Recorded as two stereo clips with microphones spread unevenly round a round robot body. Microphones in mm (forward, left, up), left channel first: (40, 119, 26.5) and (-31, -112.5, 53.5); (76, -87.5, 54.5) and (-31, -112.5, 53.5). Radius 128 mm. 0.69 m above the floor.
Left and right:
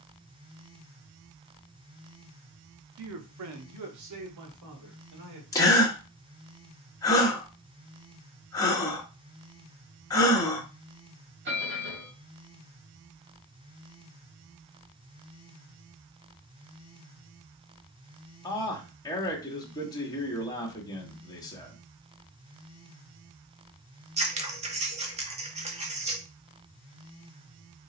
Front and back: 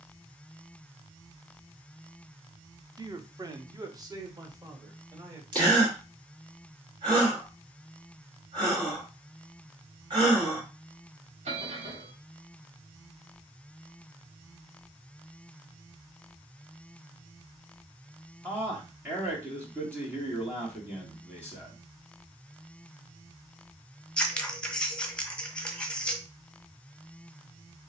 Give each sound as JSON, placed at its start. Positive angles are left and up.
{"t": 3.0, "sound": "a man speaking", "azimuth_deg": -120, "distance_m": 0.8}
{"t": 5.5, "sound": "a gasp", "azimuth_deg": 145, "distance_m": 1.1}
{"t": 11.4, "sound": "a bell", "azimuth_deg": -155, "distance_m": 1.9}
{"t": 18.4, "sound": "a man speaking", "azimuth_deg": 130, "distance_m": 1.3}
{"t": 24.2, "sound": "scissors", "azimuth_deg": -60, "distance_m": 1.1}